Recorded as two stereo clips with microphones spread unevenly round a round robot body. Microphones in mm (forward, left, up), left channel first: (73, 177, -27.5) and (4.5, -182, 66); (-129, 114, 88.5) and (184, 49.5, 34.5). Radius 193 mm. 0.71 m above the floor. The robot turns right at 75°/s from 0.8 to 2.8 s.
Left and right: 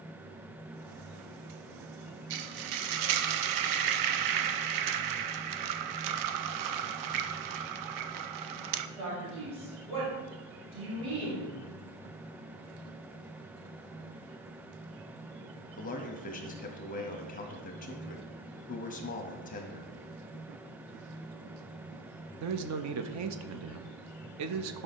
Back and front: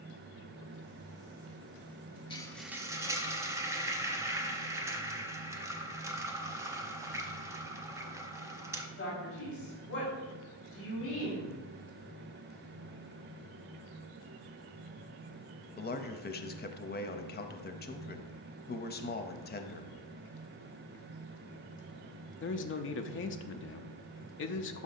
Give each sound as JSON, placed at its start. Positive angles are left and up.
{"t": 2.3, "sound": "frying", "azimuth_deg": -115, "distance_m": 0.5}
{"t": 9.0, "sound": "a man speaking", "azimuth_deg": -135, "distance_m": 4.0}
{"t": 15.8, "sound": "a man speaking", "azimuth_deg": 110, "distance_m": 0.8}
{"t": 22.4, "sound": "a man speaking", "azimuth_deg": -145, "distance_m": 0.6}